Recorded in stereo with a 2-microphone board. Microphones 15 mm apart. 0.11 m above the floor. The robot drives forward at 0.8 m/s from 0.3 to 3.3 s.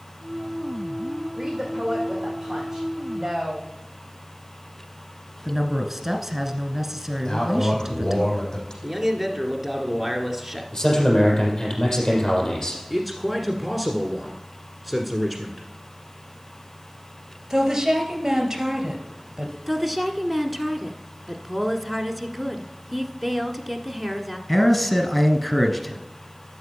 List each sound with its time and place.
1.4 s a woman speaking: 50° right (ahead or behind), 5.5 m; by 3.6 s 40° right (ahead or behind), 6.5 m
5.5 s a woman speaking: 20° right (ahead or behind), 1.1 m
7.2 s a man speaking: 65° left (ahead or behind), 5.5 m
8.8 s a man speaking: 5° right (ahead or behind), 1.9 m
10.7 s a man speaking: 65° left (ahead or behind), 4.5 m
12.9 s a man speaking: centre (ahead or behind), 1.2 m
17.5 s a woman speaking: 35° right (ahead or behind), 2.5 m
19.7 s a woman speaking: 5° left (ahead or behind), 1.1 m
24.5 s a man speaking: 15° left (ahead or behind), 1.3 m